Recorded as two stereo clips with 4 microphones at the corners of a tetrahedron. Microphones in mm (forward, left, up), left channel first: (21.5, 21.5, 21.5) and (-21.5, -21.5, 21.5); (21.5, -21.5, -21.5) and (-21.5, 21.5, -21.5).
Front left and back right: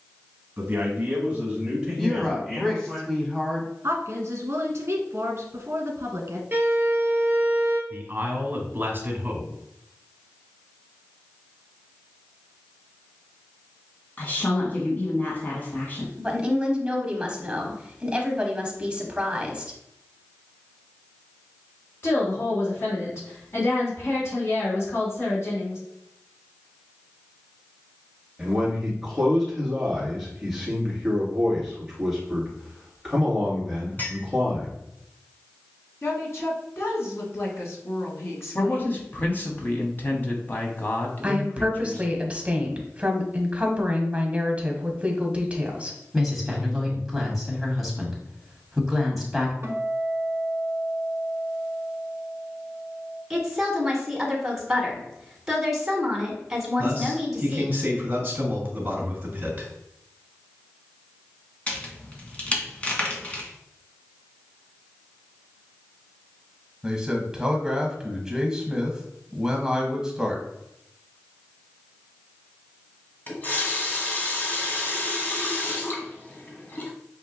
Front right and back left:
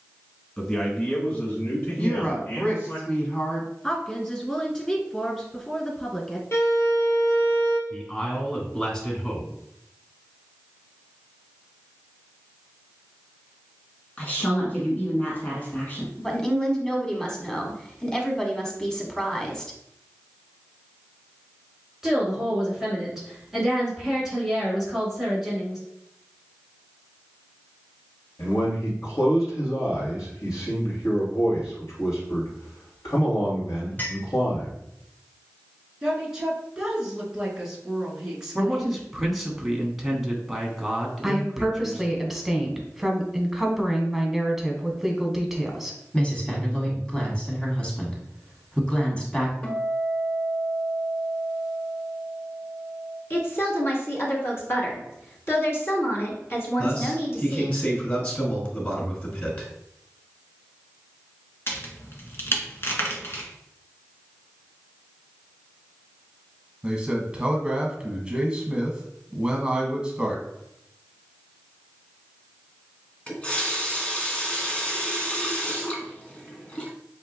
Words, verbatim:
but the idea was as new to You're him a and brick, when sweetheart. Hopkins is willing to meet Forbes before the public and The Isle of Blasted Hope. I shall not give you even that satisfaction. But in England, nobody must know, and everybody must be surprised. Still, the hall was effeminate, and Anne's père Tellier was called Sarah Jennings. And when he closed his eyes, he seemed to hear a voice which whispered, "Come along then, and climb." Johnny Chuck does look like a squirrel, he exclaimed. For what is principally intended by God? I purposely abstained from encumbering my narrative with legal details. Missus Vanderlooy glanced at her husband, who glanced back. It's seldom I see other folks' butter, though there's some on it, as one's Thus, no need to he see. He came safe without stumble to the bottom of the pit. They said, "Telegraph to J. Smith when I would start."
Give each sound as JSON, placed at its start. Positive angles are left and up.
{"t": 0.6, "sound": "a man speaking", "azimuth_deg": -120, "distance_m": 1.7}
{"t": 2.0, "sound": "a woman speaking", "azimuth_deg": -30, "distance_m": 1.0}
{"t": 3.8, "sound": "a woman speaking", "azimuth_deg": -115, "distance_m": 1.7}
{"t": 6.5, "sound": "a violin", "azimuth_deg": -80, "distance_m": 1.2}
{"t": 7.9, "sound": "a man speaking", "azimuth_deg": -105, "distance_m": 2.0}
{"t": 14.2, "sound": "a woman speaking", "azimuth_deg": 5, "distance_m": 1.6}
{"t": 16.2, "sound": "a woman speaking", "azimuth_deg": -105, "distance_m": 1.0}
{"t": 22.0, "sound": "a woman speaking", "azimuth_deg": 55, "distance_m": 2.5}
{"t": 28.4, "sound": "a man speaking", "azimuth_deg": -50, "distance_m": 2.5}
{"t": 34.0, "sound": "a clink", "azimuth_deg": 0, "distance_m": 1.5}
{"t": 36.0, "sound": "a woman speaking", "azimuth_deg": 60, "distance_m": 2.0}
{"t": 38.5, "sound": "a man speaking", "azimuth_deg": 55, "distance_m": 1.2}
{"t": 41.2, "sound": "a woman speaking", "azimuth_deg": -150, "distance_m": 1.0}
{"t": 46.1, "sound": "a woman speaking", "azimuth_deg": -50, "distance_m": 1.4}
{"t": 49.6, "sound": "a guitar", "azimuth_deg": -100, "distance_m": 1.2}
{"t": 53.3, "sound": "a woman speaking", "azimuth_deg": -55, "distance_m": 2.0}
{"t": 56.8, "sound": "a man speaking", "azimuth_deg": -95, "distance_m": 2.0}
{"t": 61.7, "sound": "a crack", "azimuth_deg": -15, "distance_m": 1.5}
{"t": 66.8, "sound": "a man speaking", "azimuth_deg": 170, "distance_m": 1.3}
{"t": 73.3, "sound": "a running tap", "azimuth_deg": 15, "distance_m": 1.2}